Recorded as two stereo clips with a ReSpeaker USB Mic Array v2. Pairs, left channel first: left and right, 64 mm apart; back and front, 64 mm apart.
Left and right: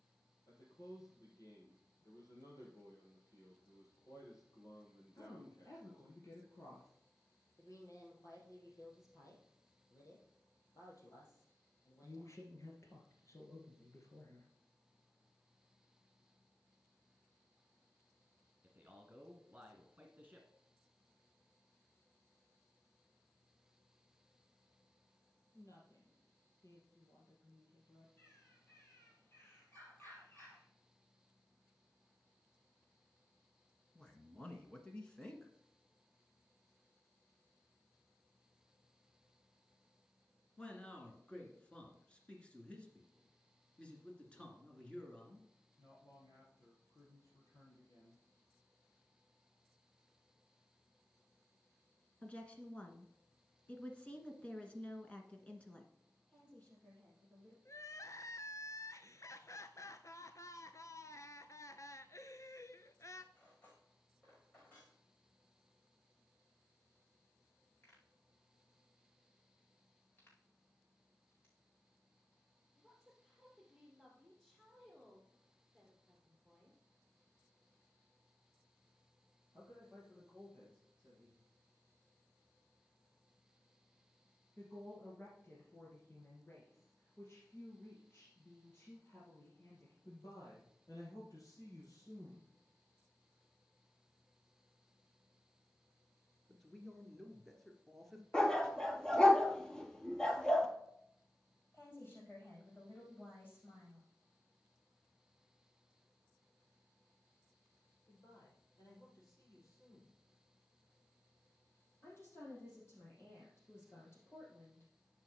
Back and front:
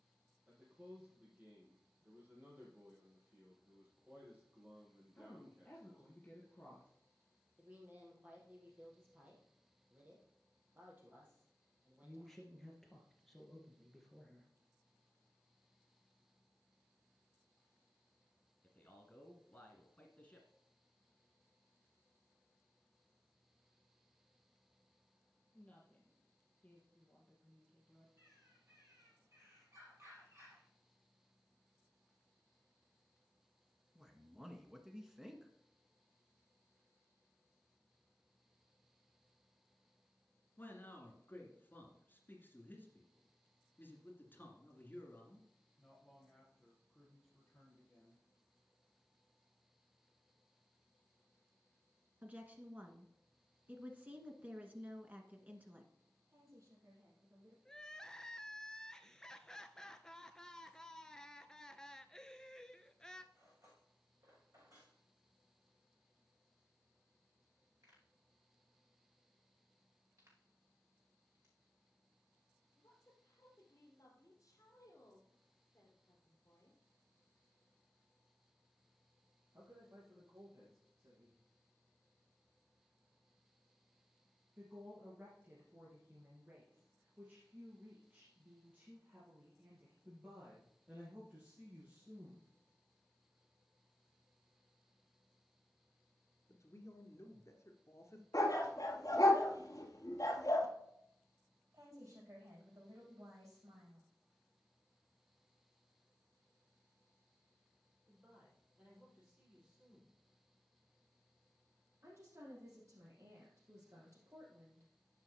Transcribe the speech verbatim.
At the close of the game, there was another boy on the field who was quite as glum and downcast. As we're going to get across. The green man quietly refilled his pipe, lit it, bowed to us, and went You on. Shouldn't have talked so openly before her. If they all go, why, we'll fight the ship. Nothing. See if you wanted to use it, right? Why, money? What did he think? When our great father speaks to his people, is it with the tongue of a Huron? Not long after, Prudence returned again. Objection one. It would seem that there is no active intellect. Pansy shook her head with a little... What a perfectly lovely child, said Cousin Point. How could I fight for the Colvins, said he. The goal erected for the human race, which few reach, being too heavily handed. Goodbye, and I hope to see you soon. But we are no better off in... Pansy shook her head with a little wise smile. Goodbye, and I hope to see you soon. I'm just on a visit to my aunt, who has gone to Portland.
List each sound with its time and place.
0.5 s a man speaking: 65° left, 4 m
5.2 s a woman speaking: 120° left, 2.5 m
7.6 s a woman speaking: 65° left, 3.5 m
12.0 s a man speaking: 90° left, 2.5 m
18.6 s a man speaking: 130° right, 1.9 m
25.5 s a woman speaking: 110° left, 3.5 m
28.2 s a bird: 40° left, 3.5 m
34.0 s a man speaking: 65° left, 1.2 m
40.6 s a man speaking: 150° left, 1.9 m
45.8 s a man speaking: 85° left, 3.5 m
52.2 s a woman speaking: 40° left, 1.3 m
56.3 s a woman speaking: 25° left, 4.5 m
57.6 s crying: 105° left, 0.5 m
63.3 s cutlery clinking: 25° left, 5.5 m
67.8 s a pop: 35° left, 6 m
72.8 s a woman speaking: 175° left, 2 m
79.5 s a man speaking: 40° left, 3.5 m
84.6 s a woman speaking: 50° left, 2.5 m
90.0 s a man speaking: 65° left, 4 m
96.5 s a man speaking: 175° left, 1.6 m
98.3 s a dog barking: 170° left, 1.3 m
101.7 s a woman speaking: 30° left, 6 m
108.1 s a man speaking: 70° left, 4.5 m
112.0 s a woman speaking: 40° left, 4.5 m